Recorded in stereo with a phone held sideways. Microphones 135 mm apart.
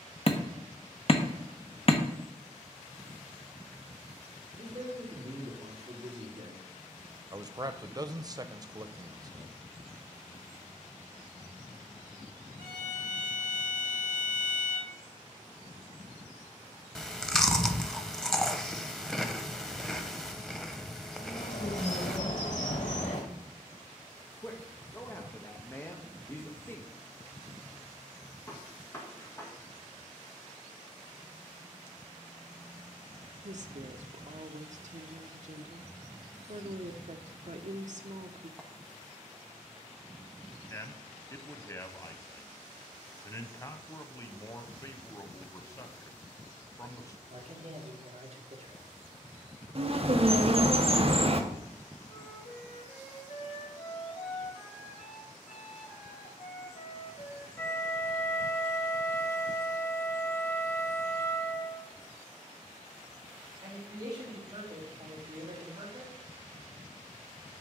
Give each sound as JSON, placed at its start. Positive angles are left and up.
{"t": 0.3, "sound": "hammering", "side_deg": 45, "distance_m": 0.8}
{"t": 4.5, "sound": "a man speaking", "side_deg": -40, "distance_m": 3.5}
{"t": 7.3, "sound": "a man speaking", "side_deg": -30, "distance_m": 0.6}
{"t": 12.6, "sound": "a violin", "side_deg": -45, "distance_m": 2.5}
{"t": 16.9, "sound": "chewing", "side_deg": 5, "distance_m": 0.6}
{"t": 21.2, "sound": "a bird", "side_deg": 75, "distance_m": 3.5}
{"t": 24.4, "sound": "a man speaking", "side_deg": 15, "distance_m": 0.8}
{"t": 28.5, "sound": "a gunshot", "side_deg": 20, "distance_m": 1.6}
{"t": 33.4, "sound": "a woman speaking", "side_deg": -60, "distance_m": 0.6}
{"t": 38.6, "sound": "a clink", "side_deg": 10, "distance_m": 1.1}
{"t": 40.7, "sound": "a man speaking", "side_deg": 25, "distance_m": 0.8}
{"t": 47.3, "sound": "a man speaking", "side_deg": -50, "distance_m": 1.8}
{"t": 49.8, "sound": "a bird", "side_deg": -45, "distance_m": 0.8}
{"t": 52.1, "sound": "a flute", "side_deg": 60, "distance_m": 1.9}
{"t": 57.6, "sound": "a flute", "side_deg": 20, "distance_m": 0.6}
{"t": 63.6, "sound": "a man speaking", "side_deg": -30, "distance_m": 4.0}